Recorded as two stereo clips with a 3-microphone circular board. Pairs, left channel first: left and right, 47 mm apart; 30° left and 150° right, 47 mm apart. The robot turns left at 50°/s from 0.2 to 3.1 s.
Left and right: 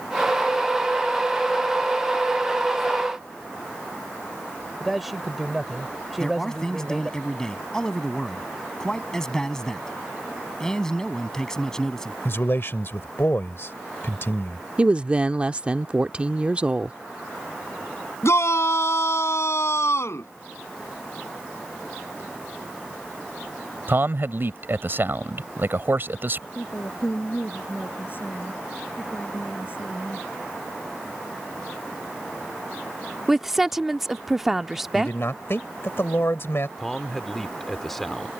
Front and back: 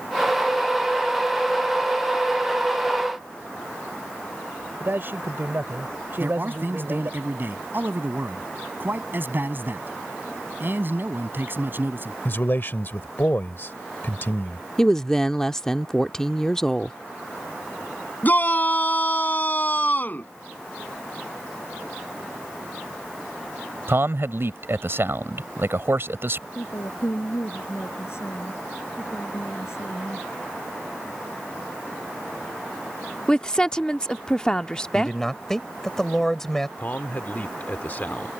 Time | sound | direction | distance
4.8 | a man speaking | 175° right | ?
6.2 | a man speaking | 170° left | ?
12.2 | a man speaking | 65° left | ?
14.8 | a woman speaking | 45° right | ?
18.2 | a shout | 80° left | ?
23.9 | a man speaking | 125° right | ?
26.6 | a woman speaking | 50° left | ?
33.3 | a woman speaking | 20° right | ?
34.9 | a man speaking | 110° left | ?
36.8 | a man speaking | 10° left | ?